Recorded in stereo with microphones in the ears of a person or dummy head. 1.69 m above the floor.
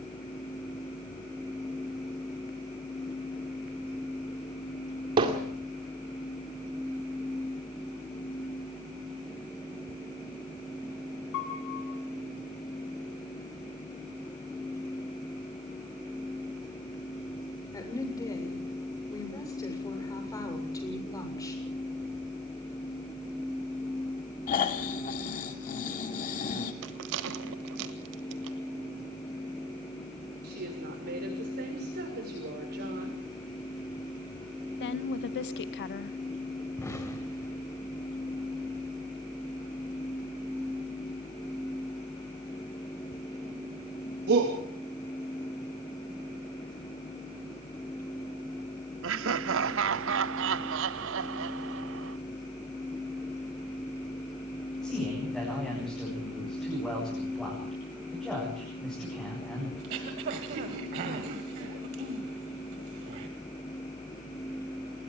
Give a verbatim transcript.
At midday, we rested for a half hour to eat lunch. She is not made of the same stuff as you are, John. Then, with a biscuit cutter, whoa! Seeing that I understood the rules too well to be bluffed, the judge, Mister Camp, and the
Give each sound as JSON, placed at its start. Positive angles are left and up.
{"t": 5.2, "sound": "hammering", "side_deg": -25, "distance_m": 2.0}
{"t": 11.3, "sound": "a piano", "side_deg": 80, "distance_m": 7.0}
{"t": 17.7, "sound": "a woman speaking", "side_deg": 20, "distance_m": 7.0}
{"t": 24.5, "sound": "snoring", "side_deg": 45, "distance_m": 2.0}
{"t": 26.8, "sound": "a rattle", "side_deg": -65, "distance_m": 1.4}
{"t": 30.4, "sound": "a woman speaking", "side_deg": -50, "distance_m": 6.5}
{"t": 34.8, "sound": "a woman speaking", "side_deg": 65, "distance_m": 1.6}
{"t": 36.8, "sound": "an explosion", "side_deg": 5, "distance_m": 3.0}
{"t": 44.3, "sound": "a shout", "side_deg": -60, "distance_m": 3.5}
{"t": 49.0, "sound": "laughter", "side_deg": -60, "distance_m": 0.7}
{"t": 54.8, "sound": "a man speaking", "side_deg": -5, "distance_m": 9.0}
{"t": 59.8, "sound": "throat clearing", "side_deg": -30, "distance_m": 1.7}